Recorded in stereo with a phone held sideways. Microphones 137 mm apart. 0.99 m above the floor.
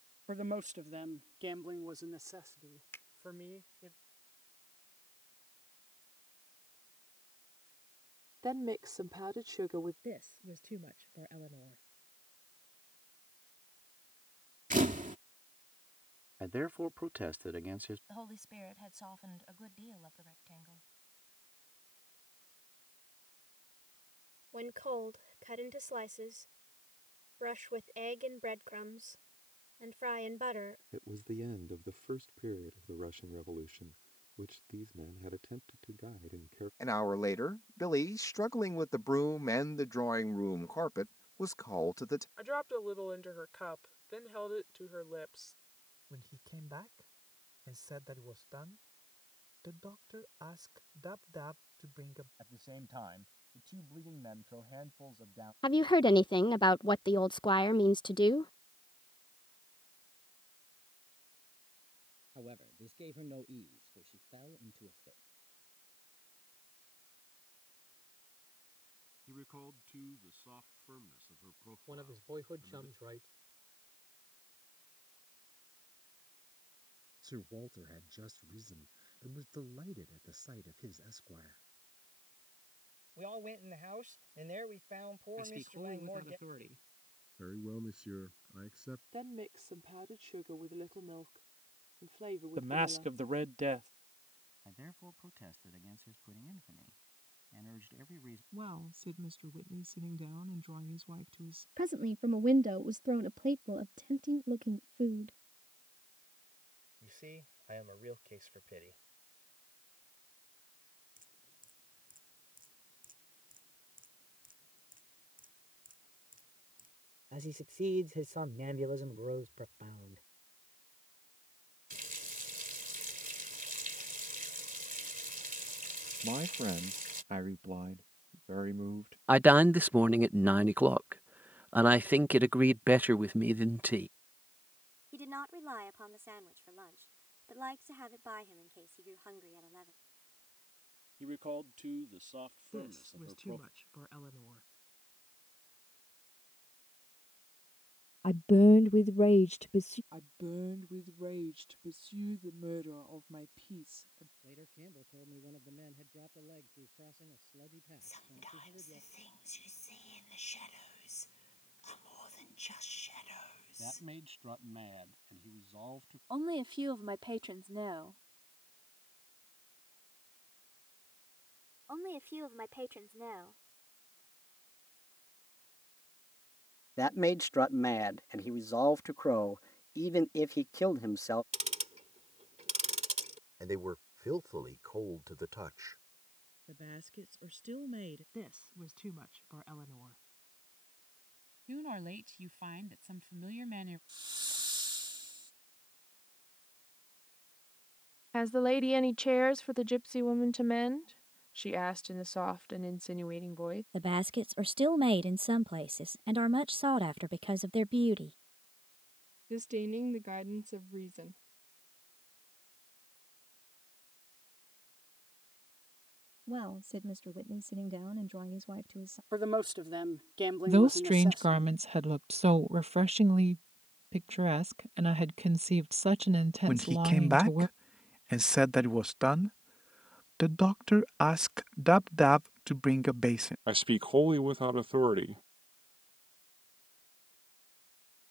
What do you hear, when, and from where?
0.3 s a man speaking: 75° right (ahead or behind); by 3.9 s 10° right (ahead or behind)
2.9 s a finger snap: 20° left (ahead or behind)
8.4 s a woman speaking: 30° right (ahead or behind)
10.0 s a woman speaking: 75° right (ahead or behind)
14.7 s a camera shutter: 70° right (ahead or behind)
16.4 s a man speaking: 15° right (ahead or behind)
18.1 s a woman speaking: 5° right (ahead or behind)
24.5 s a woman speaking: 70° right (ahead or behind)
30.9 s a man speaking: 80° right
36.8 s a man speaking: 25° left (ahead or behind)
42.4 s a woman speaking: centre (ahead or behind)
46.1 s a man speaking: 30° right (ahead or behind)
52.4 s a man speaking: 30° right (ahead or behind)
55.6 s a woman speaking: 35° left (ahead or behind)
62.4 s a man speaking: 45° right (ahead or behind)
69.3 s a man speaking: 10° right (ahead or behind)
71.9 s a man speaking: 30° right (ahead or behind)
77.2 s a man speaking: 30° right (ahead or behind)
83.2 s a man speaking: 70° right (ahead or behind)
85.4 s a man speaking: 80° right
87.4 s a man speaking: 5° right (ahead or behind)
89.1 s a woman speaking: 55° right (ahead or behind)
92.6 s a man speaking: 55° right (ahead or behind)
94.7 s a man speaking: 15° right (ahead or behind)
98.5 s a woman speaking: 40° right (ahead or behind)
101.8 s a woman speaking: 70° right (ahead or behind)
107.0 s a man speaking: 80° right
111.2 s dripping: 85° right
117.3 s a man speaking: 85° right
121.9 s a running tap: 80° right
126.2 s a man speaking: 65° right (ahead or behind)
129.3 s a man speaking: 15° right (ahead or behind)
135.1 s a woman speaking: 15° right (ahead or behind)
141.2 s a man speaking: 65° right (ahead or behind)
142.7 s a woman speaking: 5° left (ahead or behind)
148.2 s a woman speaking: 55° left (ahead or behind)
150.1 s a woman speaking: 40° right (ahead or behind)
154.4 s a man speaking: 70° right (ahead or behind)
158.0 s whispering: 55° left (ahead or behind)
163.8 s a man speaking: 50° right (ahead or behind)
166.3 s a woman speaking: 35° right (ahead or behind)
171.9 s a woman speaking: 15° right (ahead or behind)
177.0 s a man speaking: 25° left (ahead or behind)
181.5 s ticking: 55° right (ahead or behind)
183.6 s a man speaking: 25° right (ahead or behind)
186.7 s a woman speaking: 60° right (ahead or behind)
188.3 s a woman speaking: 10° right (ahead or behind)
191.7 s a woman speaking: 75° right (ahead or behind)
194.1 s a hiss: 35° right (ahead or behind)
198.3 s a woman speaking: 5° left (ahead or behind)
203.9 s a woman speaking: 40° right (ahead or behind)
209.5 s a woman speaking: 60° right (ahead or behind)
216.5 s a woman speaking: 40° right (ahead or behind)
219.3 s a man speaking: 35° right (ahead or behind)
220.7 s a woman speaking: 50° right (ahead or behind)
226.7 s a man speaking: 5° right (ahead or behind)
233.7 s a man speaking: 40° right (ahead or behind)